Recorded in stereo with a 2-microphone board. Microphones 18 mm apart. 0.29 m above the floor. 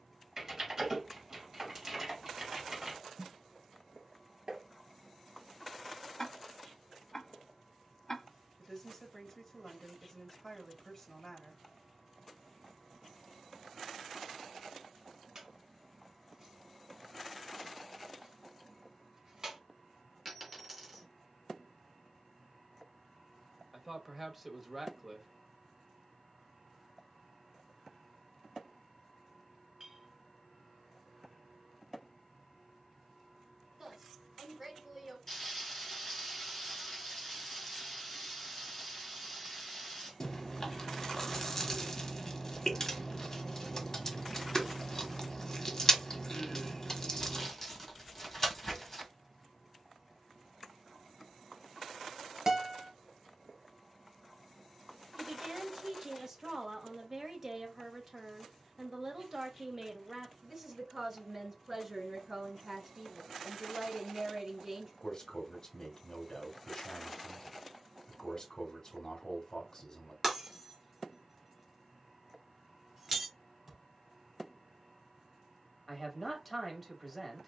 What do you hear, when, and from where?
0.4 s typing on a keyboard: 25° right (ahead or behind), 2.5 m
3.2 s a snare drum: 40° right (ahead or behind), 0.5 m
4.5 s tapping: 40° right (ahead or behind), 1.0 m
6.2 s ticking: 25° left (ahead or behind), 0.5 m
8.6 s a woman speaking: 10° left (ahead or behind), 1.4 m
15.3 s a squeak: 35° right (ahead or behind), 1.8 m
20.2 s a dropped coin: 5° right (ahead or behind), 1.6 m
23.7 s a man speaking: 15° right (ahead or behind), 0.9 m
29.8 s a clink: 30° right (ahead or behind), 2.5 m
33.8 s a woman speaking: 25° right (ahead or behind), 2.5 m
35.3 s frying: 5° left (ahead or behind), 2.5 m
40.2 s chewing: 20° left (ahead or behind), 1.0 m
47.2 s sawing: 10° left (ahead or behind), 1.9 m
52.5 s a guitar: 30° right (ahead or behind), 1.0 m
55.2 s a woman speaking: 15° right (ahead or behind), 0.9 m
60.4 s a woman speaking: 25° right (ahead or behind), 3.5 m
65.0 s a man speaking: 25° left (ahead or behind), 1.4 m
70.2 s breaking glass: 10° right (ahead or behind), 2.5 m
73.7 s a thud: 20° right (ahead or behind), 3 m
75.9 s a man speaking: 5° right (ahead or behind), 1.2 m